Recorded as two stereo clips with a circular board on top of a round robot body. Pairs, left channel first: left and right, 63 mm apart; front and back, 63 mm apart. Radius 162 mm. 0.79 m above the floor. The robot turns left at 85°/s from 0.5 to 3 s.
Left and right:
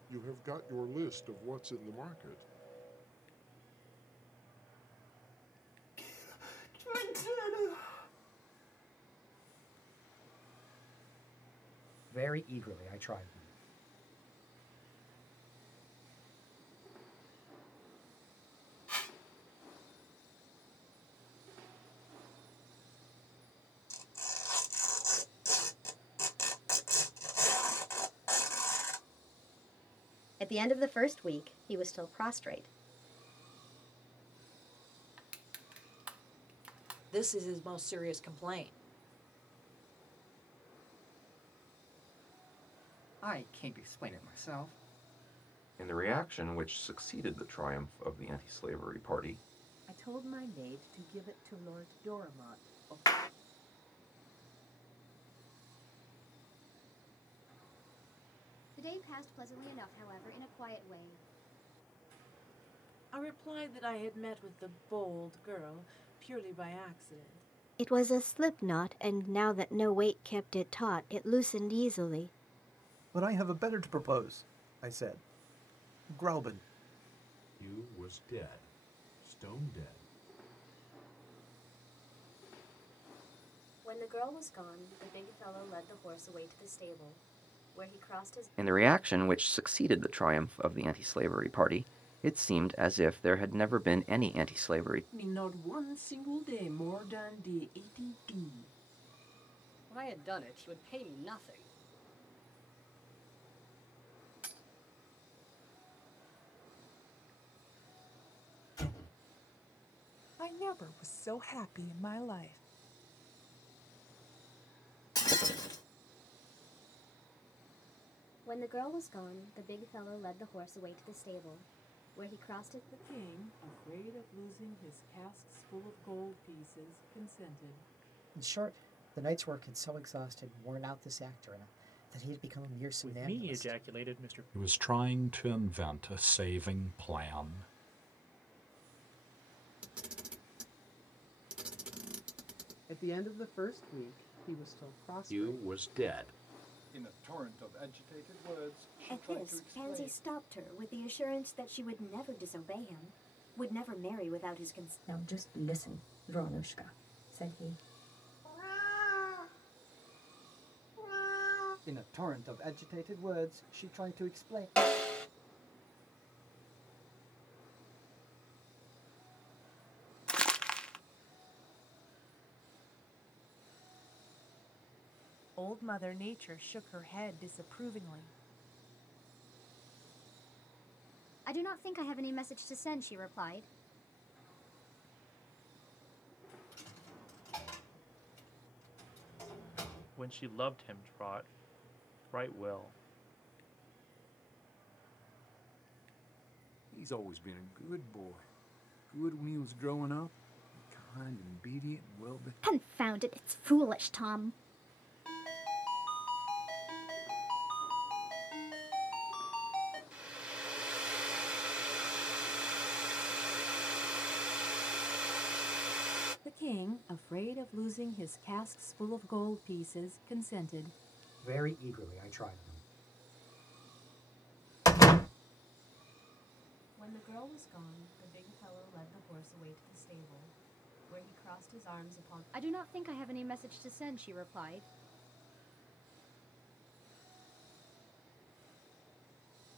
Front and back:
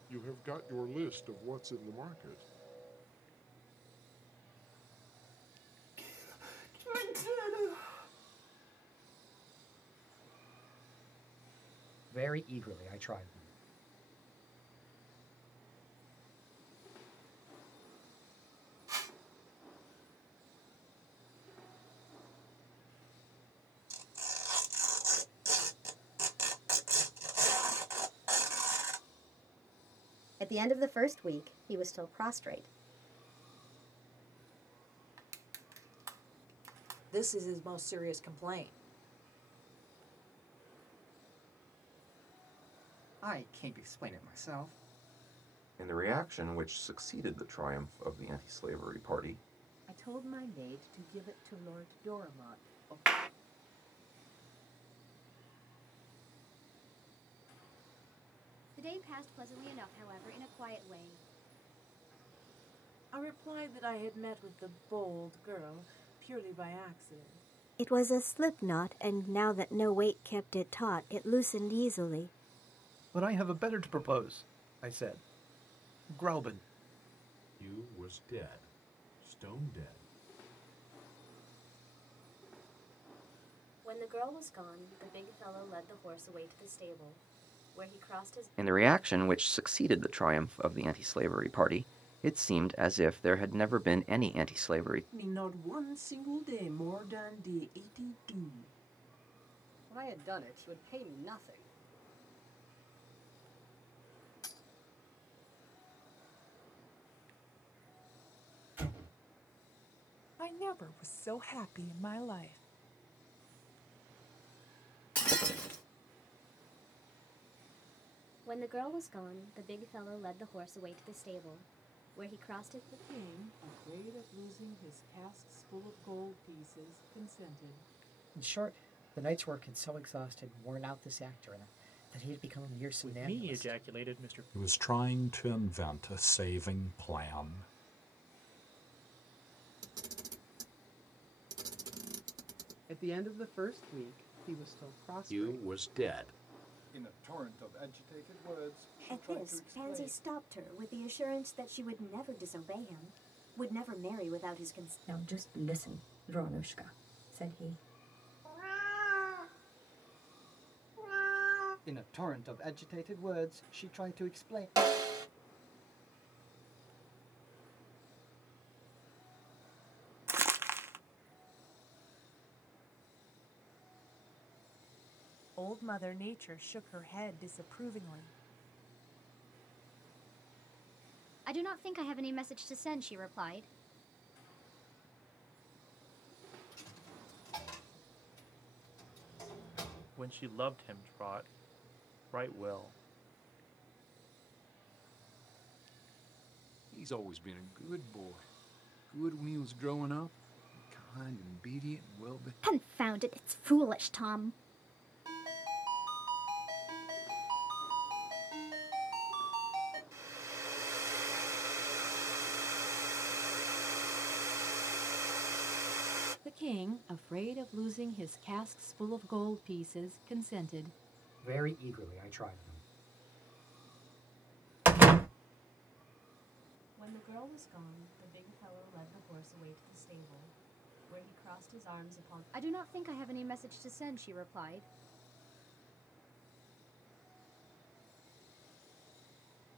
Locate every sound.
0.1 s a man speaking: 65° right, 0.6 m; by 2.4 s 130° left, 0.6 m
6.0 s a sneeze: 135° left, 1.2 m
12.1 s a man speaking: 60° left, 0.9 m
18.9 s a whoosh: 160° left, 1.3 m
23.9 s tearing paper: 135° left, 1.7 m
30.4 s a woman speaking: 165° left, 1.0 m
35.2 s crushing: 160° right, 0.9 m
37.1 s a woman speaking: 165° right, 1.2 m
43.2 s a man speaking: 150° left, 1.3 m
45.8 s a man speaking: 155° left, 1.3 m
49.9 s a woman speaking: 135° right, 0.9 m
53.1 s a clap: 105° left, 0.8 m
58.8 s a woman speaking: 125° left, 1.2 m
63.1 s a woman speaking: 170° left, 1.2 m
67.8 s a woman speaking: 30° left, 0.5 m
73.1 s a man speaking: 110° right, 0.7 m
77.6 s a man speaking: 130° left, 1.6 m
83.8 s a woman speaking: 130° left, 1.6 m
88.6 s a man speaking: 130° right, 0.5 m
95.1 s a woman speaking: 150° left, 1.7 m
99.9 s a man speaking: 175° left, 1.0 m
104.4 s a dropped coin: 20° right, 0.5 m
108.8 s an explosion: 120° left, 1.4 m
110.4 s a woman speaking: 50° left, 0.6 m
115.2 s breaking glass: 65° left, 0.9 m
118.5 s a woman speaking: 95° left, 0.7 m
122.9 s a woman speaking: 145° left, 1.2 m
128.3 s a man speaking: 115° right, 0.7 m
133.0 s a man speaking: 130° right, 0.7 m
134.5 s a man speaking: 30° right, 0.8 m
139.8 s a camera shutter: 165° right, 0.8 m
142.9 s a woman speaking: 110° left, 0.7 m
145.3 s a man speaking: 115° right, 0.8 m
146.9 s a man speaking: 145° right, 1.1 m
149.1 s a woman speaking: 145° left, 1.4 m
155.1 s a woman speaking: 120° left, 1.2 m
158.4 s a cat meowing: 105° left, 0.9 m
161.9 s a man speaking: 90° right, 0.8 m
164.8 s a snare drum: 165° left, 1.2 m
170.3 s crumpling: 160° left, 0.7 m
175.6 s a woman speaking: 40° left, 0.7 m
181.5 s a woman speaking: 110° left, 0.6 m
186.7 s a dropped coin: 40° left, 0.7 m
190.2 s a man speaking: 150° left, 0.6 m
196.9 s a man speaking: 80° left, 0.6 m
202.6 s a woman speaking: 135° right, 0.6 m
205.2 s a ringtone: 165° left, 1.3 m
210.1 s a hair dryer: 160° right, 1.4 m
216.4 s a woman speaking: 110° left, 0.8 m
221.4 s a man speaking: 130° left, 1.6 m
224.8 s a door slam: 125° left, 0.8 m
227.0 s a woman speaking: 135° left, 1.7 m
232.5 s a woman speaking: 150° right, 0.6 m